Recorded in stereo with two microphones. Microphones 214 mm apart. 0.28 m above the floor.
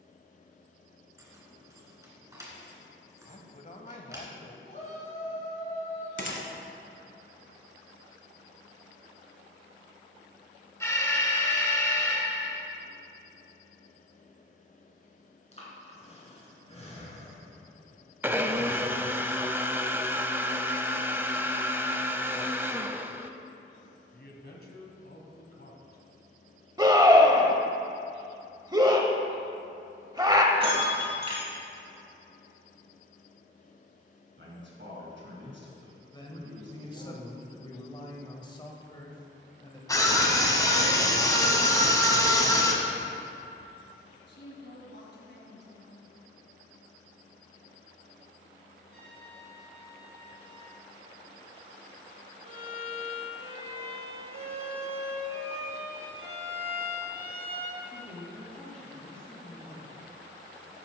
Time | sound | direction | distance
1.2 | keys jangling | 15° right (ahead or behind) | 2 m
3.2 | a man speaking | 35° left (ahead or behind) | 1.2 m
4.7 | a shout | 35° left (ahead or behind) | 3 m
6.2 | a gunshot | 60° left (ahead or behind) | 1.5 m
10.8 | an alarm | 15° left (ahead or behind) | 1.5 m
15.5 | breathing | 30° left (ahead or behind) | 2.5 m
18.2 | a blender | 10° right (ahead or behind) | 0.5 m
24.1 | a man speaking | 50° left (ahead or behind) | 1.7 m
26.8 | a scream | 20° right (ahead or behind) | 1.0 m
30.6 | a bell | 25° right (ahead or behind) | 2.5 m
34.4 | a man speaking | 60° right (ahead or behind) | 3 m
36.1 | a man speaking | 20° left (ahead or behind) | 1.3 m
39.9 | a scream | 15° left (ahead or behind) | 1.9 m
44.3 | a woman speaking | 55° left (ahead or behind) | 1.8 m
48.9 | a trumpet | 75° right (ahead or behind) | 3.5 m
52.4 | a violin | 75° right (ahead or behind) | 3.5 m
57.8 | a woman speaking | 5° left (ahead or behind) | 4 m